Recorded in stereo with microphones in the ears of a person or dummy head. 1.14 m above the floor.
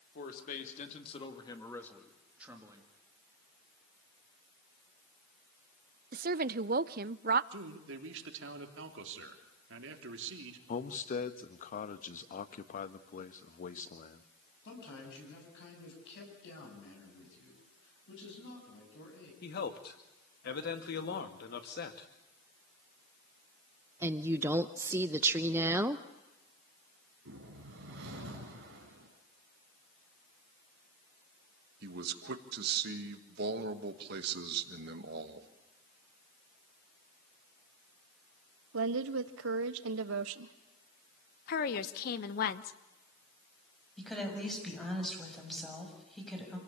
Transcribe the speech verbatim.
For a space, Denton stood over him irresolute, trembling. The servant who woke him brought... Soon they reached the town of Alcocer, and after a siege... Homesteads and cottages occupied the place of wasteland. Sometimes you have a kind of kept-down manner with you, which is not like your age. He helped, evidently alarmed and upset. And you don't see the tree now? He was quick to see vulnerable places in them all. Blended with courage and devotion. Couriers came and went. He could at least be honest with himself. He could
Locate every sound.
0.1 s a man speaking: 50° left (ahead or behind), 3.5 m; by 2.9 s 25° right (ahead or behind), 2.5 m
6.1 s a woman speaking: 45° right (ahead or behind), 0.6 m
7.5 s a man speaking: 75° right (ahead or behind), 3 m
10.7 s a man speaking: 45° left (ahead or behind), 1.3 m
14.7 s a man speaking: 70° left (ahead or behind), 8 m
19.4 s a man speaking: 60° left (ahead or behind), 2 m
24.0 s a woman speaking: 15° right (ahead or behind), 0.6 m
27.2 s a whoosh: 70° right (ahead or behind), 4.5 m
31.8 s a man speaking: 60° right (ahead or behind), 1.4 m
38.7 s a woman speaking: 75° right (ahead or behind), 1.0 m
41.5 s a woman speaking: 50° left (ahead or behind), 1.1 m
44.0 s a woman speaking: centre (ahead or behind), 7 m